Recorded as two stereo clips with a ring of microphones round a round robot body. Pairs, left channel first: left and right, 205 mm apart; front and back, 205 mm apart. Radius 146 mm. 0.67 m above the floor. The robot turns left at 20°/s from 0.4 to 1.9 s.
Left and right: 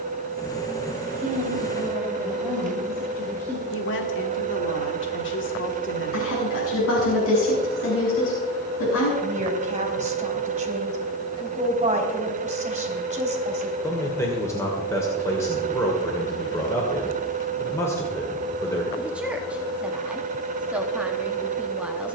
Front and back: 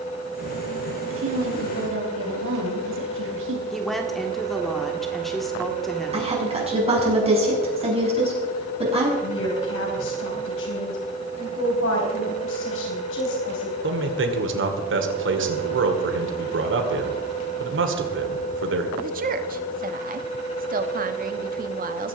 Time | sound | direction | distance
1.1 | a woman speaking | 175° right | 4 m
3.7 | a woman speaking | 90° left | 1.7 m
6.1 | a woman speaking | 120° left | 6.5 m
9.2 | a woman speaking | 35° right | 3.5 m
13.8 | a man speaking | 170° left | 2 m
19.0 | a woman speaking | 175° right | 1.1 m